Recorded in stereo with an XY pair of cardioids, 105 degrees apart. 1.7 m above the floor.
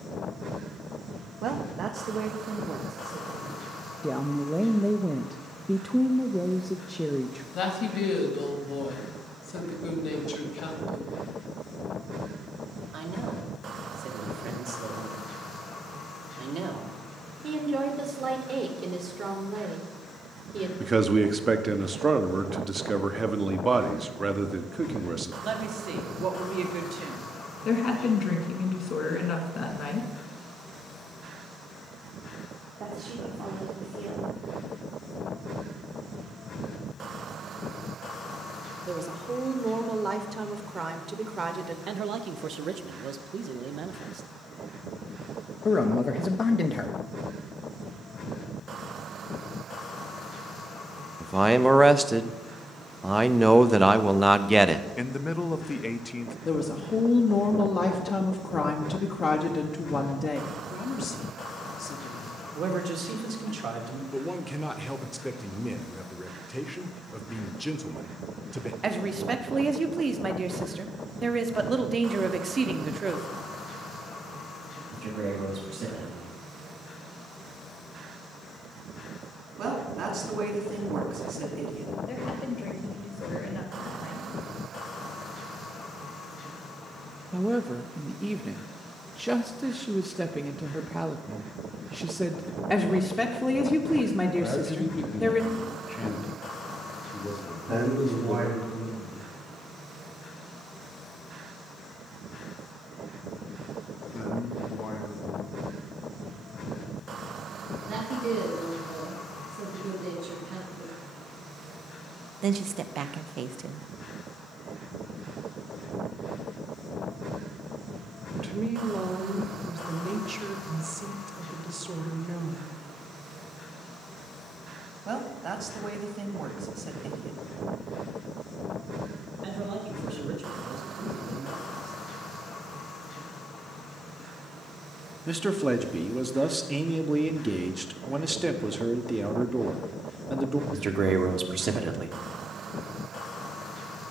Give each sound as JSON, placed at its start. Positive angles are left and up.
{"t": 1.4, "sound": "a woman speaking", "azimuth_deg": -65, "distance_m": 0.7}
{"t": 4.0, "sound": "a woman speaking", "azimuth_deg": 0, "distance_m": 0.5}
{"t": 7.5, "sound": "a woman speaking", "azimuth_deg": 70, "distance_m": 2.0}
{"t": 12.9, "sound": "a woman speaking", "azimuth_deg": -70, "distance_m": 1.8}
{"t": 17.4, "sound": "a woman speaking", "azimuth_deg": -50, "distance_m": 1.5}
{"t": 20.8, "sound": "a man speaking", "azimuth_deg": -30, "distance_m": 0.9}
{"t": 25.4, "sound": "a woman speaking", "azimuth_deg": -65, "distance_m": 1.6}
{"t": 27.6, "sound": "a woman speaking", "azimuth_deg": 65, "distance_m": 2.0}
{"t": 32.8, "sound": "a woman speaking", "azimuth_deg": -60, "distance_m": 1.6}
{"t": 38.9, "sound": "a woman speaking", "azimuth_deg": -30, "distance_m": 1.2}
{"t": 41.9, "sound": "a man speaking", "azimuth_deg": -60, "distance_m": 0.7}
{"t": 45.6, "sound": "a man speaking", "azimuth_deg": 40, "distance_m": 0.6}
{"t": 51.2, "sound": "a man speaking", "azimuth_deg": -5, "distance_m": 0.5}
{"t": 55.0, "sound": "a man speaking", "azimuth_deg": 20, "distance_m": 0.6}
{"t": 56.5, "sound": "a woman speaking", "azimuth_deg": 40, "distance_m": 0.8}
{"t": 60.7, "sound": "a woman speaking", "azimuth_deg": 65, "distance_m": 1.3}
{"t": 62.5, "sound": "a man speaking", "azimuth_deg": -65, "distance_m": 2.0}
{"t": 64.1, "sound": "a man speaking", "azimuth_deg": 5, "distance_m": 0.9}
{"t": 68.8, "sound": "a woman speaking", "azimuth_deg": -35, "distance_m": 1.0}
{"t": 74.9, "sound": "a man speaking", "azimuth_deg": -70, "distance_m": 4.0}
{"t": 79.6, "sound": "a woman speaking", "azimuth_deg": -65, "distance_m": 3.5}
{"t": 82.1, "sound": "a woman speaking", "azimuth_deg": 70, "distance_m": 1.8}
{"t": 87.3, "sound": "a woman speaking", "azimuth_deg": -5, "distance_m": 0.6}
{"t": 92.7, "sound": "a woman speaking", "azimuth_deg": 15, "distance_m": 0.9}
{"t": 94.4, "sound": "a man speaking", "azimuth_deg": 30, "distance_m": 1.2}
{"t": 97.7, "sound": "a man speaking", "azimuth_deg": -70, "distance_m": 3.0}
{"t": 104.1, "sound": "a man speaking", "azimuth_deg": 60, "distance_m": 1.8}
{"t": 107.9, "sound": "a woman speaking", "azimuth_deg": -65, "distance_m": 3.0}
{"t": 112.4, "sound": "a woman speaking", "azimuth_deg": -60, "distance_m": 0.6}
{"t": 118.3, "sound": "a woman speaking", "azimuth_deg": -30, "distance_m": 1.3}
{"t": 125.0, "sound": "a woman speaking", "azimuth_deg": -50, "distance_m": 1.9}
{"t": 129.4, "sound": "a man speaking", "azimuth_deg": -65, "distance_m": 3.0}
{"t": 135.3, "sound": "a man speaking", "azimuth_deg": -10, "distance_m": 0.8}
{"t": 140.7, "sound": "a man speaking", "azimuth_deg": -50, "distance_m": 1.3}